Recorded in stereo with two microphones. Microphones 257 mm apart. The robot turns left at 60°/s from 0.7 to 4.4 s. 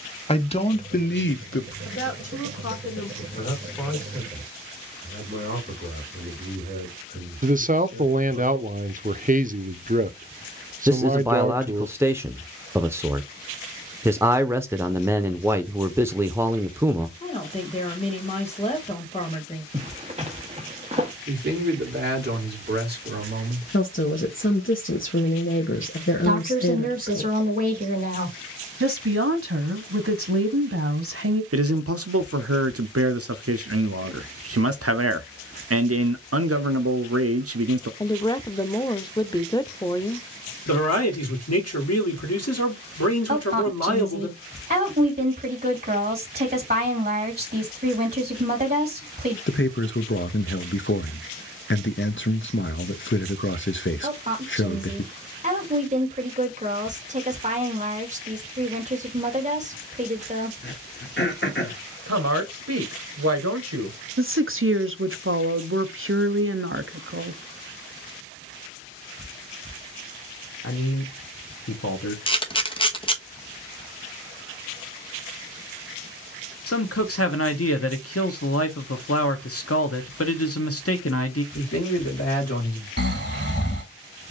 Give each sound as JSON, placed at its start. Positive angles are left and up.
{"t": 0.3, "sound": "a man speaking", "azimuth_deg": 150, "distance_m": 0.8}
{"t": 1.9, "sound": "a woman speaking", "azimuth_deg": 125, "distance_m": 1.8}
{"t": 3.2, "sound": "a man speaking", "azimuth_deg": 40, "distance_m": 2.5}
{"t": 7.4, "sound": "a man speaking", "side_deg": -35, "distance_m": 0.5}
{"t": 10.9, "sound": "a man speaking", "side_deg": -10, "distance_m": 0.5}
{"t": 17.2, "sound": "a woman speaking", "side_deg": 25, "distance_m": 1.4}
{"t": 19.7, "sound": "a zipper", "side_deg": -25, "distance_m": 1.1}
{"t": 21.3, "sound": "a man speaking", "side_deg": -40, "distance_m": 2.0}
{"t": 23.7, "sound": "a woman speaking", "side_deg": 55, "distance_m": 0.8}
{"t": 26.2, "sound": "a woman speaking", "side_deg": -35, "distance_m": 2.5}
{"t": 28.8, "sound": "a woman speaking", "side_deg": -65, "distance_m": 0.9}
{"t": 31.5, "sound": "a man speaking", "side_deg": -70, "distance_m": 0.5}
{"t": 38.0, "sound": "a woman speaking", "side_deg": 15, "distance_m": 0.6}
{"t": 40.7, "sound": "a man speaking", "side_deg": 85, "distance_m": 2.0}
{"t": 43.3, "sound": "a woman speaking", "side_deg": -40, "distance_m": 2.5}
{"t": 49.5, "sound": "a man speaking", "side_deg": 50, "distance_m": 0.7}
{"t": 54.0, "sound": "a woman speaking", "side_deg": -30, "distance_m": 1.9}
{"t": 60.6, "sound": "throat clearing", "side_deg": 45, "distance_m": 1.2}
{"t": 62.1, "sound": "a woman speaking", "side_deg": -90, "distance_m": 1.1}
{"t": 64.2, "sound": "a woman speaking", "side_deg": -55, "distance_m": 0.7}
{"t": 70.6, "sound": "a man speaking", "side_deg": 80, "distance_m": 1.0}
{"t": 72.3, "sound": "a camera shutter", "side_deg": 20, "distance_m": 1.0}
{"t": 76.7, "sound": "a man speaking", "side_deg": 65, "distance_m": 1.1}
{"t": 81.5, "sound": "a man speaking", "side_deg": 85, "distance_m": 2.0}
{"t": 83.0, "sound": "snoring", "side_deg": 70, "distance_m": 2.5}